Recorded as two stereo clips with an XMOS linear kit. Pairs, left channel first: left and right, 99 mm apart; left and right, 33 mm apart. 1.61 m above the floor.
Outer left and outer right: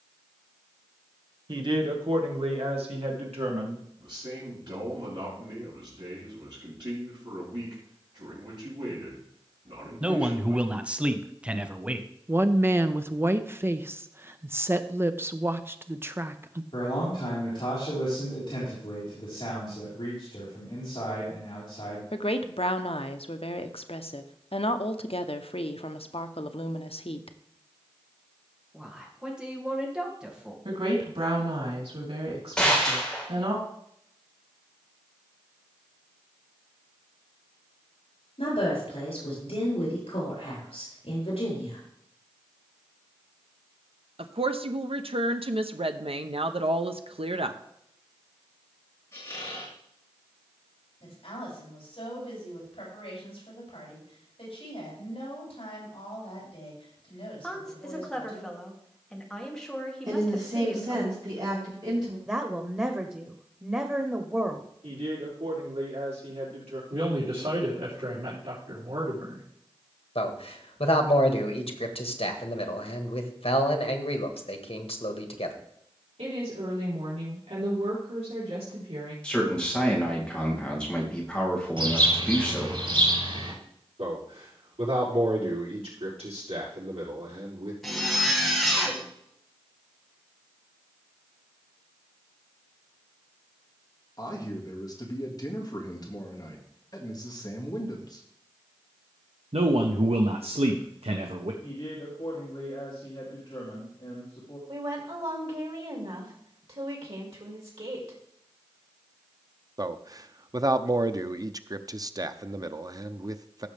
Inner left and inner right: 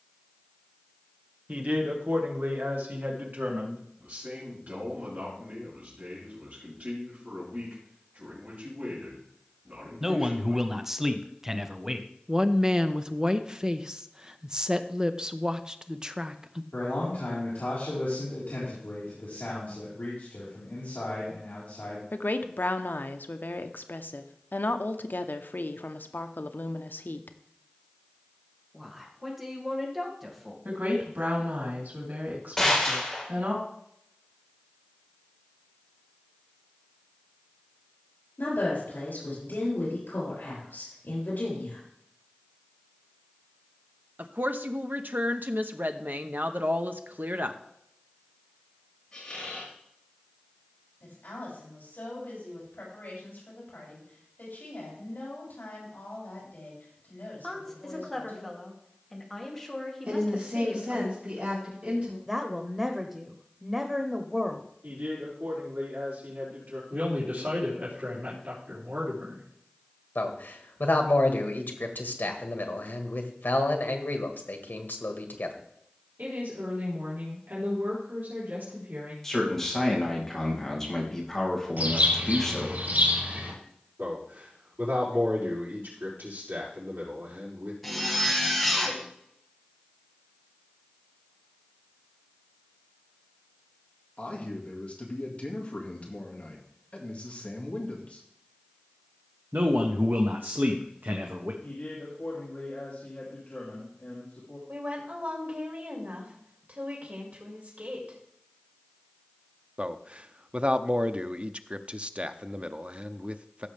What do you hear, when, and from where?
1.5 s a man speaking: 45° right (ahead or behind), 1.7 m; by 3.8 s 80° right, 2.5 m
4.0 s a man speaking: 55° right (ahead or behind), 4.5 m
10.0 s a man speaking: 10° right (ahead or behind), 0.9 m
12.3 s a woman speaking: 25° right (ahead or behind), 0.7 m
16.7 s a man speaking: 50° left (ahead or behind), 4 m
22.1 s a woman speaking: 75° left (ahead or behind), 0.8 m
28.7 s a man speaking: 10° right (ahead or behind), 2.5 m
30.6 s a woman speaking: 65° right (ahead or behind), 3.5 m
32.6 s a gunshot: 10° left (ahead or behind), 3 m
38.4 s a woman speaking: 75° left (ahead or behind), 6.5 m
44.2 s a woman speaking: 70° right (ahead or behind), 0.6 m
49.1 s a squeak: 30° left (ahead or behind), 7 m
51.0 s a woman speaking: 65° left (ahead or behind), 6.5 m
57.4 s a woman speaking: 5° left (ahead or behind), 2.5 m
60.0 s a woman speaking: 45° right (ahead or behind), 4.5 m
62.3 s a woman speaking: 15° right (ahead or behind), 0.8 m
64.8 s a man speaking: 90° right, 4.5 m
66.9 s a man speaking: 85° right, 3.5 m
70.2 s a man speaking: 75° left (ahead or behind), 1.6 m
76.2 s a woman speaking: 85° right, 4 m
79.2 s a man speaking: 10° left (ahead or behind), 2.5 m
81.8 s a bird: 60° right (ahead or behind), 5 m
84.0 s a man speaking: 85° right, 5.5 m
87.8 s a zipper: centre (ahead or behind), 1.8 m
94.2 s a man speaking: 40° left (ahead or behind), 2.0 m
99.5 s a man speaking: 80° right, 1.0 m
101.6 s a man speaking: 45° left (ahead or behind), 3 m
104.7 s a woman speaking: 65° right (ahead or behind), 2.5 m
109.8 s a man speaking: 35° right (ahead or behind), 0.6 m